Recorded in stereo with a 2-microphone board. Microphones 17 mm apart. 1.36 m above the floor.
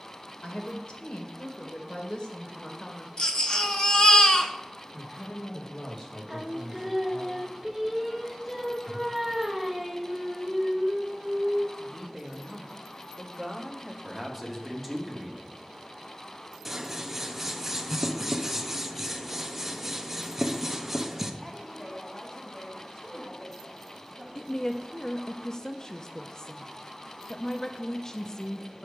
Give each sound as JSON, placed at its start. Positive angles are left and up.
{"t": 0.4, "sound": "a woman speaking", "side_deg": 60, "distance_m": 1.6}
{"t": 3.2, "sound": "a baby crying", "side_deg": 55, "distance_m": 1.0}
{"t": 4.9, "sound": "a woman speaking", "side_deg": 80, "distance_m": 1.7}
{"t": 6.3, "sound": "singing", "side_deg": -5, "distance_m": 0.9}
{"t": 11.8, "sound": "a woman speaking", "side_deg": -5, "distance_m": 1.4}
{"t": 14.0, "sound": "a man speaking", "side_deg": 0, "distance_m": 1.7}
{"t": 16.6, "sound": "scissors", "side_deg": -15, "distance_m": 0.7}
{"t": 21.4, "sound": "a woman speaking", "side_deg": 30, "distance_m": 3.0}
{"t": 24.4, "sound": "a woman speaking", "side_deg": 40, "distance_m": 0.6}